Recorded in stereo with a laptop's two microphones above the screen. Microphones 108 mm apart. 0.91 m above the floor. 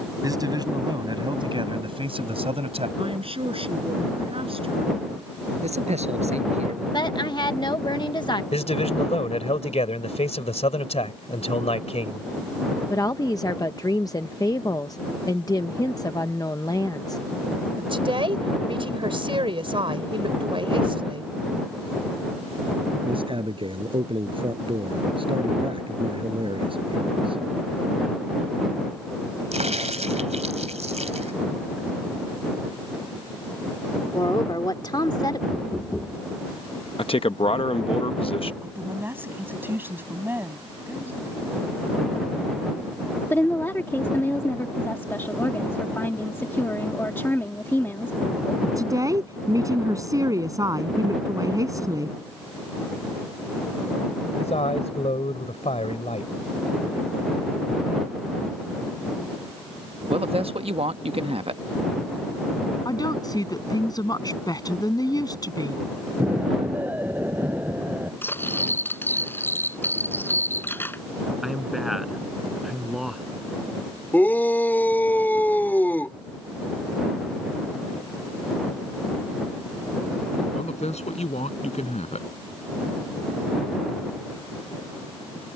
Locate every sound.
0.2 s a man speaking: 35° right (ahead or behind); by 2.9 s 65° right (ahead or behind)
3.0 s a woman speaking: 60° right (ahead or behind)
5.6 s a man speaking: 85° right
6.9 s a woman speaking: 45° left (ahead or behind)
8.5 s a man speaking: 75° left (ahead or behind)
12.9 s a woman speaking: 35° left (ahead or behind)
17.8 s a woman speaking: 55° right (ahead or behind)
23.0 s a man speaking: 55° right (ahead or behind)
29.5 s a crack: 85° right
34.1 s a woman speaking: 40° left (ahead or behind)
35.5 s knocking: 15° left (ahead or behind)
37.0 s a man speaking: 55° left (ahead or behind)
38.6 s a woman speaking: 20° right (ahead or behind)
43.3 s a woman speaking: 20° left (ahead or behind)
48.6 s a woman speaking: 30° right (ahead or behind)
54.4 s a man speaking: 85° left
60.1 s a woman speaking: 60° right (ahead or behind)
62.9 s a woman speaking: 35° left (ahead or behind)
66.2 s an explosion: 15° right (ahead or behind)
68.2 s cutlery clinking: 20° left (ahead or behind)
71.4 s a man speaking: centre (ahead or behind)
74.1 s a shout: 15° left (ahead or behind)
80.5 s a woman speaking: 85° left